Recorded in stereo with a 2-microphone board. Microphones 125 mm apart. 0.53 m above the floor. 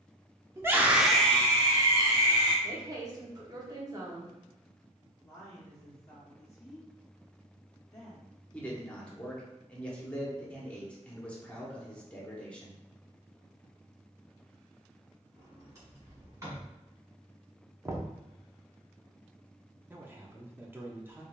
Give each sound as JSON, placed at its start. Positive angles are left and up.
{"t": 0.6, "sound": "a scream", "side_deg": -20, "distance_m": 0.8}
{"t": 2.6, "sound": "a woman speaking", "side_deg": -30, "distance_m": 0.8}
{"t": 5.2, "sound": "a woman speaking", "side_deg": 25, "distance_m": 1.4}
{"t": 8.5, "sound": "a man speaking", "side_deg": 10, "distance_m": 1.0}
{"t": 15.3, "sound": "a sliding door", "side_deg": -25, "distance_m": 1.7}
{"t": 17.9, "sound": "knocking", "side_deg": -25, "distance_m": 0.5}
{"t": 19.9, "sound": "a man speaking", "side_deg": -15, "distance_m": 0.6}